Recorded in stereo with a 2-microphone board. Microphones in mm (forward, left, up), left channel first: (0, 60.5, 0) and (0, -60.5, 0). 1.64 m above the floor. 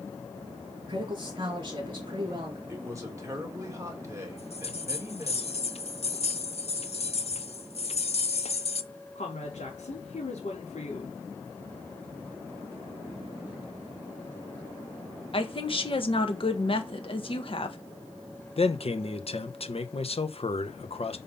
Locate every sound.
0.9 s a woman speaking: 45° right (ahead or behind), 2.5 m
2.7 s a woman speaking: 25° right (ahead or behind), 2.5 m
4.4 s a bell: 60° left (ahead or behind), 0.5 m
9.2 s a woman speaking: 80° left, 3.5 m
15.3 s a woman speaking: 50° left (ahead or behind), 1.4 m
18.6 s a man speaking: 55° left (ahead or behind), 1.0 m